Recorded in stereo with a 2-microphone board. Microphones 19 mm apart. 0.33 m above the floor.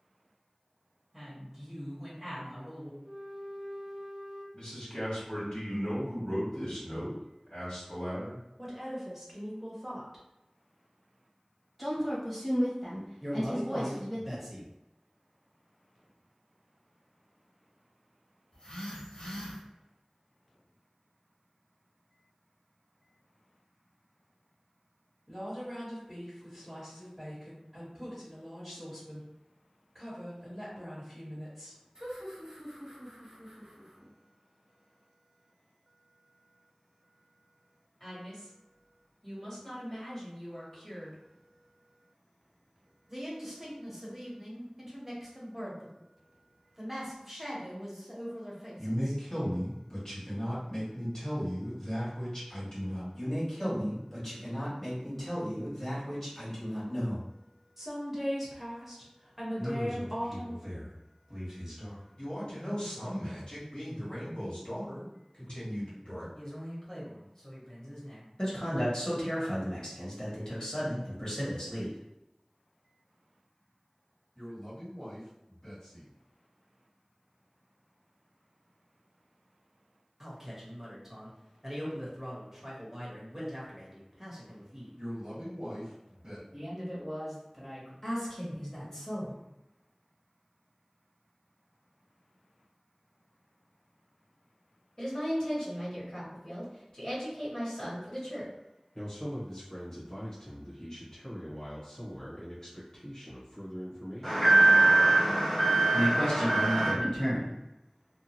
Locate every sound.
1.1 s a woman speaking: 10° right (ahead or behind), 1.1 m
3.0 s a flute: 25° right (ahead or behind), 0.9 m
4.5 s a man speaking: 55° left (ahead or behind), 1.5 m
8.6 s a woman speaking: 15° right (ahead or behind), 0.9 m
11.8 s a woman speaking: 10° right (ahead or behind), 1.5 m
13.2 s a man speaking: 10° right (ahead or behind), 0.9 m
18.5 s a phone buzzing: 55° left (ahead or behind), 1.3 m
25.3 s a woman speaking: 5° left (ahead or behind), 1.3 m
31.9 s laughter: 40° right (ahead or behind), 1.6 m
38.0 s a woman speaking: 5° left (ahead or behind), 2.0 m
43.1 s a man speaking: 15° right (ahead or behind), 1.0 m
48.8 s a man speaking: 35° left (ahead or behind), 1.8 m
53.1 s a man speaking: 10° left (ahead or behind), 1.7 m
57.8 s a woman speaking: 10° right (ahead or behind), 0.8 m
59.6 s a man speaking: 25° right (ahead or behind), 1.3 m
62.2 s a man speaking: 50° left (ahead or behind), 1.8 m
66.3 s a man speaking: 30° left (ahead or behind), 1.2 m
68.4 s a man speaking: 40° left (ahead or behind), 1.2 m
74.3 s a man speaking: 30° left (ahead or behind), 1.9 m
80.2 s a man speaking: 20° right (ahead or behind), 0.9 m
85.0 s a man speaking: 45° right (ahead or behind), 1.3 m
86.5 s a man speaking: centre (ahead or behind), 1.5 m
88.0 s a woman speaking: 25° left (ahead or behind), 1.1 m
95.0 s a woman speaking: 35° left (ahead or behind), 1.5 m
99.0 s a man speaking: 35° left (ahead or behind), 1.0 m
104.2 s an alarm: 10° left (ahead or behind), 0.9 m
105.9 s a man speaking: 40° left (ahead or behind), 1.2 m